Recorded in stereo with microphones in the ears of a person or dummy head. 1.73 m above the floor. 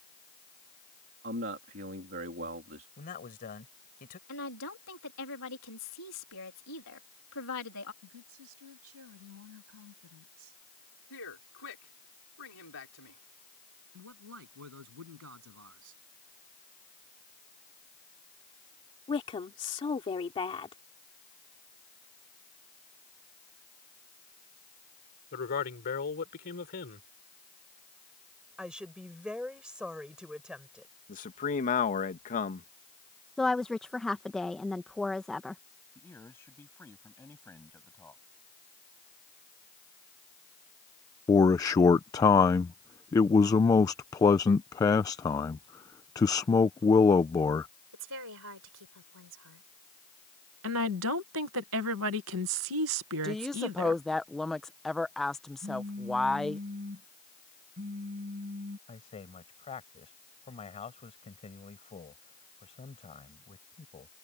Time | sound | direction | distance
1.2 | a man speaking | 50° right (ahead or behind) | ?
3.0 | a man speaking | 40° left (ahead or behind) | ?
4.3 | a woman speaking | 80° left | ?
8.0 | a woman speaking | 90° right | ?
11.1 | a man speaking | 85° left | ?
13.9 | a man speaking | 70° right (ahead or behind) | ?
19.1 | a woman speaking | 25° left (ahead or behind) | ?
25.3 | a man speaking | 45° left (ahead or behind) | ?
28.6 | a woman speaking | 5° right (ahead or behind) | ?
31.1 | a man speaking | 40° left (ahead or behind) | ?
33.4 | a woman speaking | 5° left (ahead or behind) | ?
36.0 | a man speaking | 10° left (ahead or behind) | ?
41.3 | a man speaking | 20° left (ahead or behind) | ?
47.9 | a woman speaking | 75° right (ahead or behind) | ?
50.6 | a woman speaking | 85° right | ?
53.2 | a woman speaking | 5° left (ahead or behind) | ?
55.6 | a phone buzzing | 40° right (ahead or behind) | ?
58.9 | a man speaking | 30° left (ahead or behind) | ?